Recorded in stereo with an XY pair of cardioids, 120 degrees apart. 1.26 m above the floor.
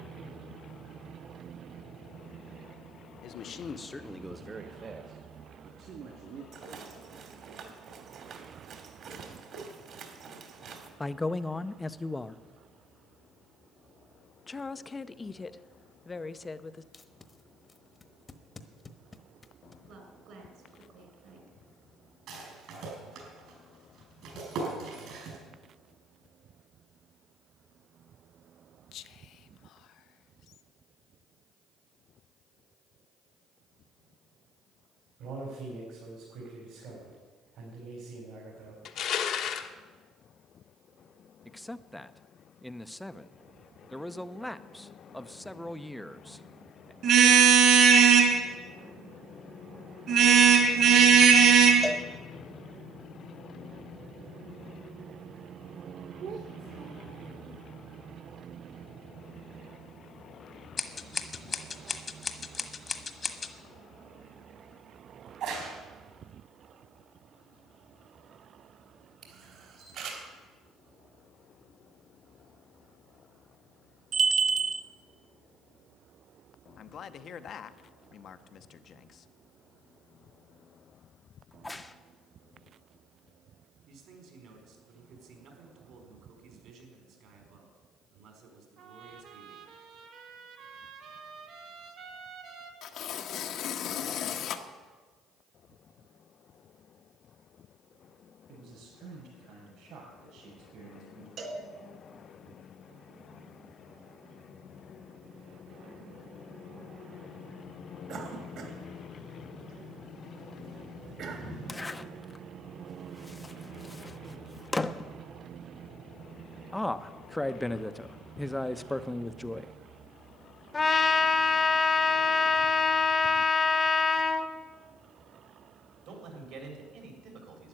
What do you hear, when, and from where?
3.2 s a man speaking: 65° left, 1.3 m; by 6.4 s 60° right, 3.5 m
6.5 s a rattle: 55° right, 2.5 m
11.0 s a man speaking: 15° left, 0.6 m
14.5 s a woman speaking: 20° left, 0.6 m
16.9 s tape being pulled: 25° left, 1.1 m
19.9 s a woman speaking: 70° right, 5.5 m
22.3 s a rattle: 70° right, 5.5 m
28.9 s whispering: 65° left, 0.7 m
35.2 s a man speaking: 70° right, 4.5 m
38.9 s crushing: 65° left, 1.2 m
41.5 s a man speaking: 5° left, 0.6 m
47.0 s a car horn: 60° right, 3.5 m
51.8 s a cowbell: 5° left, 0.6 m
56.2 s a child speaking: 65° right, 2.5 m
60.8 s scissors: 30° left, 1.2 m
65.3 s a crack: 70° right, 4.5 m
69.2 s a camera shutter: 65° right, 3.5 m
74.1 s a bell: 45° right, 0.9 m
76.8 s a man speaking: 50° left, 0.8 m
81.5 s a crack: 10° left, 0.8 m
83.9 s a man speaking: 65° right, 4.5 m
88.8 s a trumpet: 65° right, 2.5 m
92.8 s tearing paper: 65° left, 1.2 m
98.5 s a man speaking: 65° right, 6.5 m
101.4 s a cowbell: 50° right, 2.5 m
108.1 s a cough: 60° right, 3 m
111.7 s a zipper: 15° left, 0.7 m
116.7 s a man speaking: 10° left, 0.7 m
120.7 s a trumpet: 25° left, 1.0 m
126.0 s a man speaking: 70° right, 4 m